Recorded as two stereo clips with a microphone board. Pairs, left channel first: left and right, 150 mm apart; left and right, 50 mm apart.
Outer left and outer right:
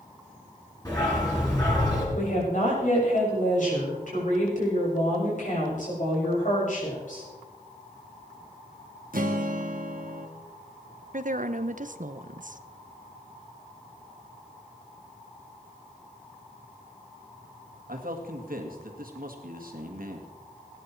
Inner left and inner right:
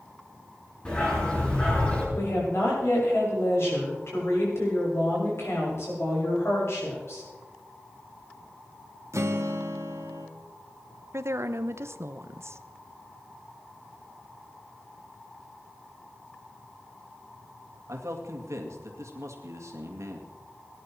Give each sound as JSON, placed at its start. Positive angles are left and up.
{"t": 0.8, "sound": "a dog barking", "side_deg": 25, "distance_m": 6.5}
{"t": 2.1, "sound": "a woman speaking", "side_deg": 60, "distance_m": 7.0}
{"t": 9.1, "sound": "a guitar", "side_deg": -70, "distance_m": 1.6}
{"t": 11.1, "sound": "a woman speaking", "side_deg": -60, "distance_m": 0.8}
{"t": 17.9, "sound": "a man speaking", "side_deg": -70, "distance_m": 2.0}